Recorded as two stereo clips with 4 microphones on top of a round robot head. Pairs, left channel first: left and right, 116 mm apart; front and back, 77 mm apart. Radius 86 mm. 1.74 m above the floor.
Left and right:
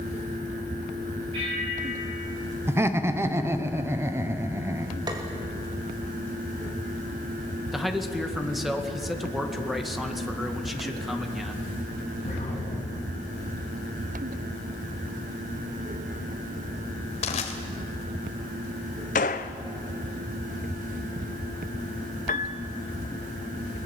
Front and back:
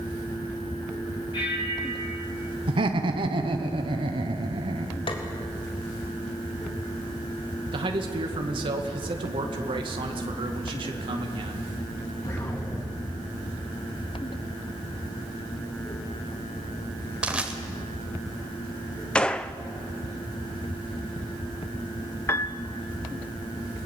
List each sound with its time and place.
1.3 s a bell: 35° right, 9.5 m
2.7 s laughter: 160° right, 1.3 m
5.1 s tapping: 25° right, 1.8 m
7.7 s a man speaking: straight behind, 2 m
12.2 s an explosion: 45° left, 6.5 m
17.2 s crushing: 105° left, 2 m
19.1 s a gunshot: 75° left, 0.6 m
22.3 s a piano: 50° left, 0.7 m